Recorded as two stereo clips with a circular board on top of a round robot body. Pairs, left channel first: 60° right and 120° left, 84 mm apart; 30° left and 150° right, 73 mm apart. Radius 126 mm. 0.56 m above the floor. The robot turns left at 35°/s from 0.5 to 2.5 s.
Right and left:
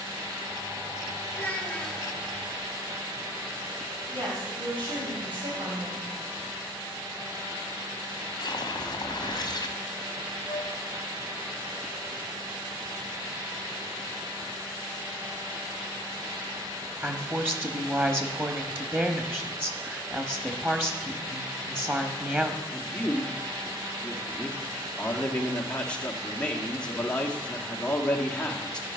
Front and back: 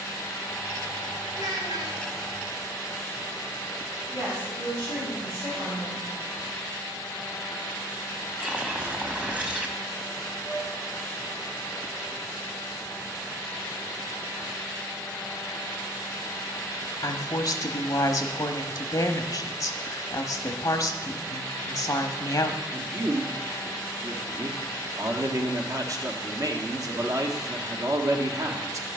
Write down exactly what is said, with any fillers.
Yes, you're sure you can sit on it. I'm forced to be wise according to their notions, else they parsecute me and starve me out. You, really, are living in a patched up remains of a life that had already happened.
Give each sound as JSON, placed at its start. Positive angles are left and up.
{"t": 1.3, "sound": "a child speaking", "azimuth_deg": -120, "distance_m": 2.5}
{"t": 4.1, "sound": "a woman speaking", "azimuth_deg": 145, "distance_m": 4.5}
{"t": 8.4, "sound": "a whoosh", "azimuth_deg": -80, "distance_m": 1.5}
{"t": 10.5, "sound": "a flute", "azimuth_deg": -135, "distance_m": 2.0}
{"t": 17.0, "sound": "a woman speaking", "azimuth_deg": 60, "distance_m": 1.2}
{"t": 22.7, "sound": "a man speaking", "azimuth_deg": -135, "distance_m": 1.7}